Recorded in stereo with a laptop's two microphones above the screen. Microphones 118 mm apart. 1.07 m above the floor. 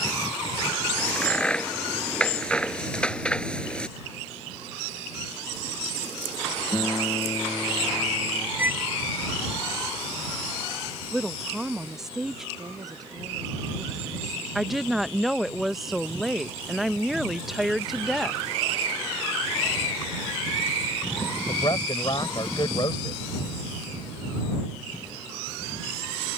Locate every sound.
1.0 s a crack: 10° left (ahead or behind)
6.7 s a guitar: 25° left (ahead or behind)
8.6 s a violin: 15° right (ahead or behind)
11.1 s a woman speaking: 5° right (ahead or behind)
12.6 s a woman speaking: 30° right (ahead or behind)
14.6 s a woman speaking: centre (ahead or behind)
21.5 s a man speaking: 40° left (ahead or behind)